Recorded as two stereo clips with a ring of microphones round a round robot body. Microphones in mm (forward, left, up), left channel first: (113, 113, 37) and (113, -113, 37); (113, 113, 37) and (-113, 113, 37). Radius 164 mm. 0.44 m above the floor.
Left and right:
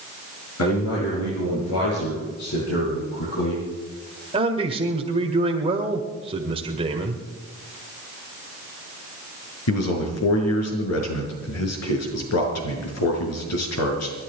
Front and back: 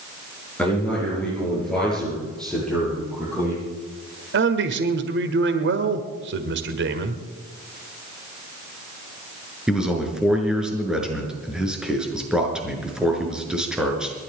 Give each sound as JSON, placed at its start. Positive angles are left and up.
{"t": 0.6, "sound": "a man speaking", "azimuth_deg": 85, "distance_m": 6.5}
{"t": 4.3, "sound": "a man speaking", "azimuth_deg": -155, "distance_m": 1.7}
{"t": 9.7, "sound": "a man speaking", "azimuth_deg": 95, "distance_m": 5.5}